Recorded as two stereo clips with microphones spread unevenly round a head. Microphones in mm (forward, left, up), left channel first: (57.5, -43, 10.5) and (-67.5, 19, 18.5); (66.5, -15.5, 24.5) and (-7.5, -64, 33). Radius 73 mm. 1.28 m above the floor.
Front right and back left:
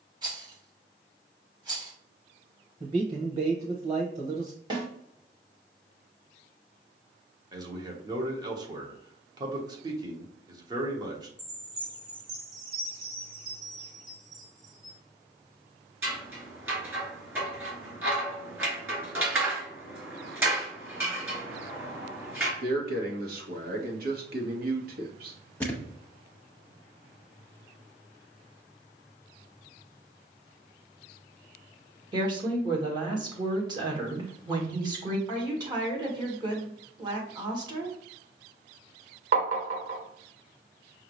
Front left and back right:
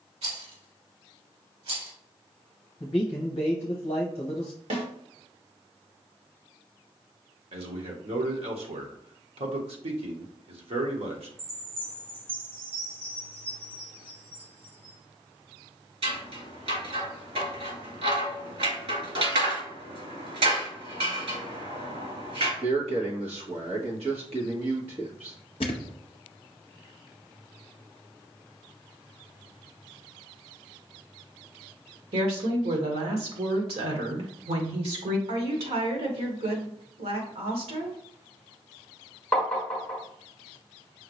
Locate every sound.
0.2 s a rattle: 145° right, 1.8 m
2.8 s a man speaking: 85° left, 0.7 m
4.7 s a snare drum: 145° right, 1.7 m
7.5 s a man speaking: 145° right, 1.3 m
11.4 s a chime: 145° right, 2.5 m
16.0 s scissors: 130° right, 2.5 m
22.6 s a man speaking: 175° left, 1.4 m
25.6 s a thud: 55° left, 0.7 m
32.1 s a woman speaking: 145° right, 1.6 m
35.3 s a woman speaking: 145° right, 1.7 m
39.3 s tapping: 115° left, 1.0 m